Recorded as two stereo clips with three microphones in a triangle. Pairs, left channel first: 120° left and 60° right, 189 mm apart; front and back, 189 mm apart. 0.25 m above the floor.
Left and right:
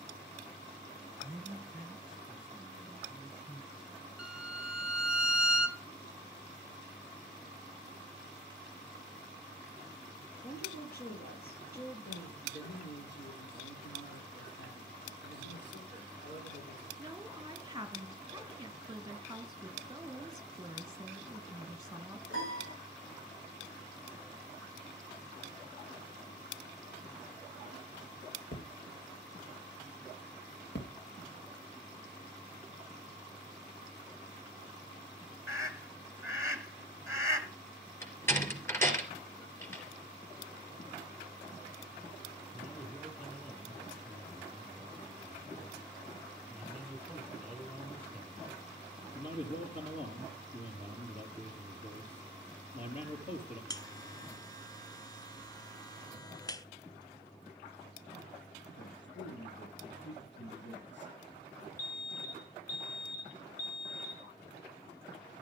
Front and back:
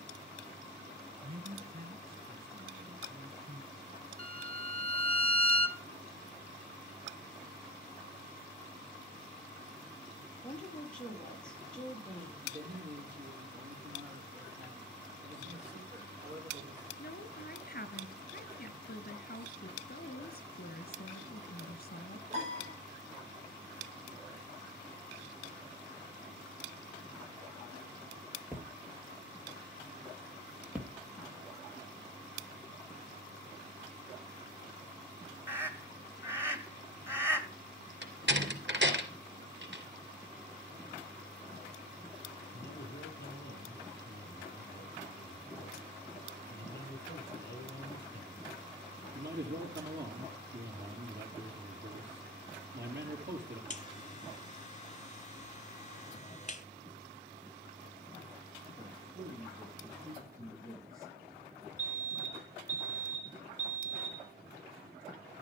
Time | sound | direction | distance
1.2 | a man speaking | 145° right | 3.5 m
4.2 | a violin | 145° right | 1.8 m
10.4 | a woman speaking | 85° left | 6 m
12.4 | a man speaking | 145° left | 9.5 m
17.0 | a woman speaking | 10° left | 1.7 m
22.3 | a piano | 125° left | 9.5 m
28.5 | hammering | 95° left | 3.5 m
35.5 | a scream | 115° right | 1.2 m
38.0 | a door slam | 165° right | 3 m
42.5 | a man speaking | 35° left | 7 m
49.1 | a man speaking | 170° left | 5 m
53.7 | a buzzer | 50° left | 0.6 m
58.8 | a man speaking | 110° left | 7 m
61.8 | a fire alarm | 75° left | 9.5 m